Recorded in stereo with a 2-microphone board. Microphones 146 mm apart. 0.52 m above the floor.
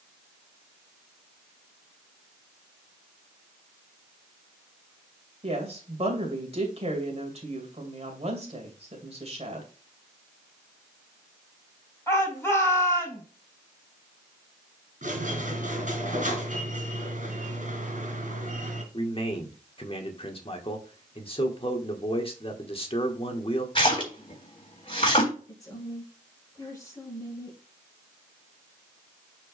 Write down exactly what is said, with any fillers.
"Yes, Bunbury did carry a note to you from me on Wednesday," said Missus Shadd. "Advan!" "Remain," commanded Prince Michael, in so potent a voice that the disturbed one wheeled. "It's only... there are so many..."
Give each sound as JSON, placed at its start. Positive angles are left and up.
{"t": 5.4, "sound": "a woman speaking", "side_deg": -45, "distance_m": 2.5}
{"t": 12.1, "sound": "a shout", "side_deg": 20, "distance_m": 4.5}
{"t": 15.0, "sound": "a squeak", "side_deg": -60, "distance_m": 3.0}
{"t": 18.9, "sound": "a man speaking", "side_deg": 40, "distance_m": 1.5}
{"t": 23.8, "sound": "a splash", "side_deg": 40, "distance_m": 3.5}
{"t": 25.5, "sound": "a woman speaking", "side_deg": 25, "distance_m": 4.5}